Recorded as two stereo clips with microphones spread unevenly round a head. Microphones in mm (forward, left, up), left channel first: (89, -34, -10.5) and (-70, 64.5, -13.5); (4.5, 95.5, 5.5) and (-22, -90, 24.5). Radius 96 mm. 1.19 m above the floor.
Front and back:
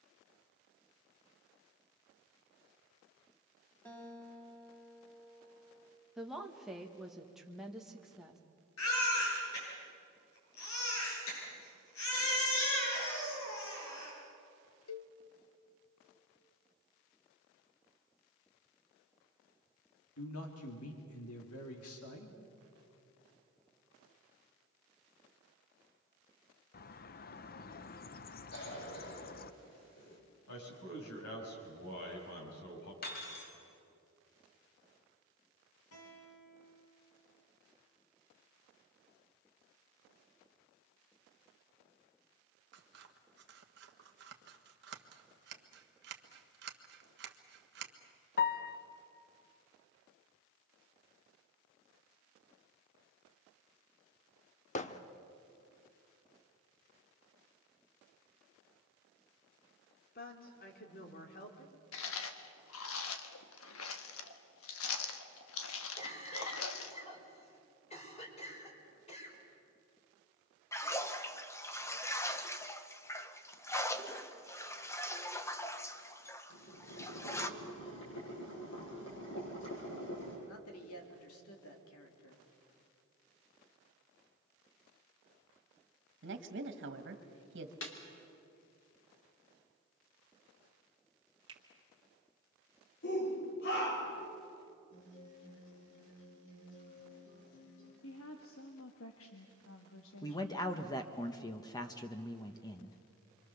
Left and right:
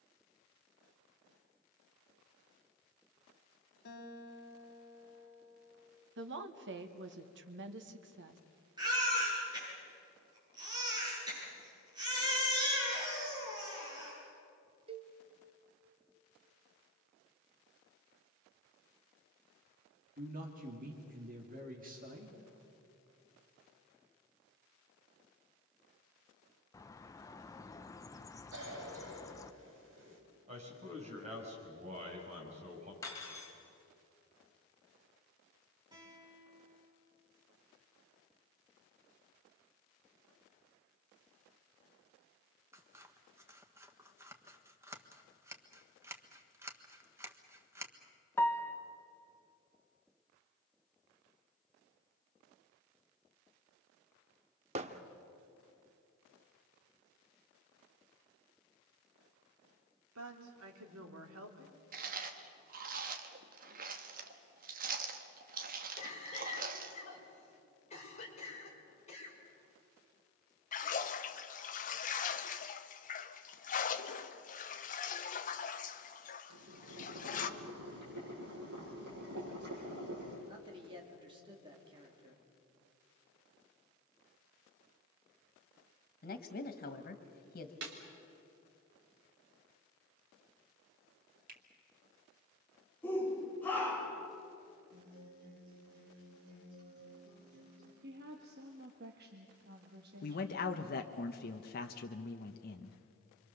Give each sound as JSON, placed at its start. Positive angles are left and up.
{"t": 3.9, "sound": "a guitar", "azimuth_deg": 50, "distance_m": 3.0}
{"t": 6.2, "sound": "a woman speaking", "azimuth_deg": -125, "distance_m": 1.6}
{"t": 8.8, "sound": "a baby crying", "azimuth_deg": -30, "distance_m": 9.0}
{"t": 14.9, "sound": "a cowbell", "azimuth_deg": -35, "distance_m": 0.9}
{"t": 20.2, "sound": "a man speaking", "azimuth_deg": -50, "distance_m": 2.5}
{"t": 26.7, "sound": "a bird", "azimuth_deg": 10, "distance_m": 0.7}
{"t": 28.5, "sound": "a cough", "azimuth_deg": -70, "distance_m": 8.0}
{"t": 30.5, "sound": "a man speaking", "azimuth_deg": -40, "distance_m": 6.0}
{"t": 33.0, "sound": "cutlery clinking", "azimuth_deg": 5, "distance_m": 3.5}
{"t": 35.9, "sound": "a guitar", "azimuth_deg": -25, "distance_m": 5.0}
{"t": 42.7, "sound": "scissors", "azimuth_deg": -175, "distance_m": 1.5}
{"t": 48.4, "sound": "a piano", "azimuth_deg": 5, "distance_m": 1.4}
{"t": 54.8, "sound": "hammering", "azimuth_deg": -65, "distance_m": 1.0}
{"t": 60.1, "sound": "a woman speaking", "azimuth_deg": -80, "distance_m": 2.5}
{"t": 61.9, "sound": "chewing", "azimuth_deg": -50, "distance_m": 1.4}
{"t": 66.0, "sound": "a cough", "azimuth_deg": 25, "distance_m": 5.5}
{"t": 70.7, "sound": "a splash", "azimuth_deg": 45, "distance_m": 1.1}
{"t": 76.5, "sound": "boiling", "azimuth_deg": -60, "distance_m": 6.5}
{"t": 80.5, "sound": "a man speaking", "azimuth_deg": -30, "distance_m": 3.0}
{"t": 86.2, "sound": "a woman speaking", "azimuth_deg": 125, "distance_m": 1.7}
{"t": 87.8, "sound": "a snare drum", "azimuth_deg": -65, "distance_m": 3.0}
{"t": 91.5, "sound": "a finger snap", "azimuth_deg": -145, "distance_m": 2.5}
{"t": 93.0, "sound": "a shout", "azimuth_deg": 0, "distance_m": 3.5}
{"t": 94.9, "sound": "a guitar", "azimuth_deg": -65, "distance_m": 9.0}
{"t": 98.0, "sound": "a woman speaking", "azimuth_deg": -55, "distance_m": 1.5}
{"t": 100.2, "sound": "a man speaking", "azimuth_deg": 40, "distance_m": 1.0}